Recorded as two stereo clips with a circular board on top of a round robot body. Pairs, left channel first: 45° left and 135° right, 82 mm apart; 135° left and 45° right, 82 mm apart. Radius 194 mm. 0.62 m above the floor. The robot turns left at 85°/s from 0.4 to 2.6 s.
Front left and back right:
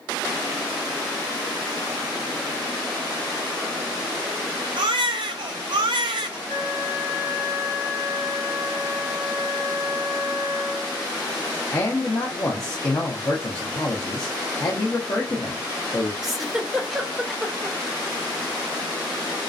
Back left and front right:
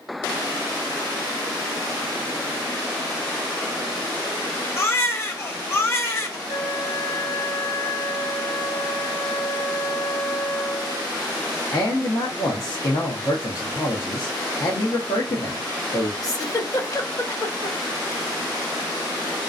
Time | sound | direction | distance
4.8 | a baby crying | 165° right | 0.5 m
6.5 | a flute | 80° left | 1.5 m
11.7 | a man speaking | 95° left | 1.2 m
16.2 | a giggle | 140° left | 1.4 m